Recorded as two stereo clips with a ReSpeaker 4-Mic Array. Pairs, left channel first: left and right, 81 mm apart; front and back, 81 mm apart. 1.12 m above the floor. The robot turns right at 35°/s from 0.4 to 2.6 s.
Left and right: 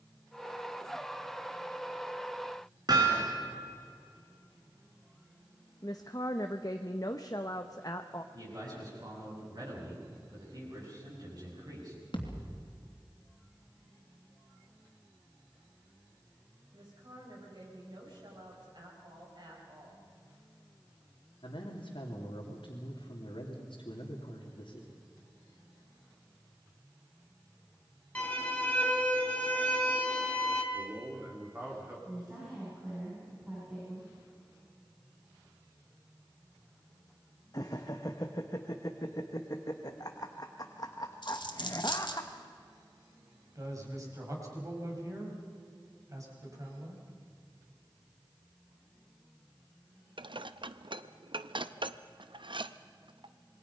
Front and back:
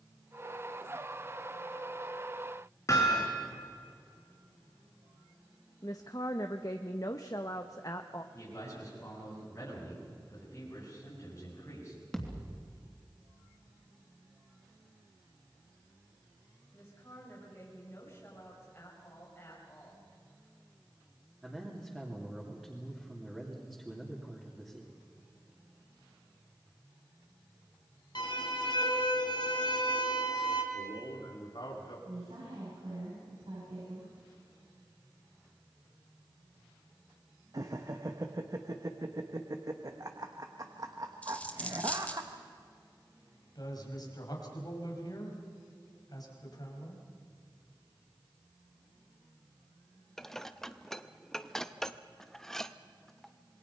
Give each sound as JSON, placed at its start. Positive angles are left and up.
{"t": 2.9, "sound": "hammering", "azimuth_deg": -55, "distance_m": 4.5}
{"t": 5.8, "sound": "a woman speaking", "azimuth_deg": 45, "distance_m": 0.8}
{"t": 8.3, "sound": "a man speaking", "azimuth_deg": -55, "distance_m": 7.5}
{"t": 12.1, "sound": "a thud", "azimuth_deg": 85, "distance_m": 3.0}
{"t": 16.7, "sound": "a woman speaking", "azimuth_deg": -60, "distance_m": 7.0}
{"t": 21.4, "sound": "a man speaking", "azimuth_deg": 100, "distance_m": 3.0}
{"t": 28.1, "sound": "a violin", "azimuth_deg": 15, "distance_m": 2.5}
{"t": 30.7, "sound": "a man speaking", "azimuth_deg": -25, "distance_m": 3.5}
{"t": 32.1, "sound": "a woman speaking", "azimuth_deg": -165, "distance_m": 8.0}
{"t": 37.5, "sound": "laughter", "azimuth_deg": 135, "distance_m": 1.1}
{"t": 41.2, "sound": "a dropped coin", "azimuth_deg": 75, "distance_m": 1.9}
{"t": 43.5, "sound": "a woman speaking", "azimuth_deg": -40, "distance_m": 5.5}
{"t": 50.2, "sound": "dishes clattering", "azimuth_deg": -85, "distance_m": 0.7}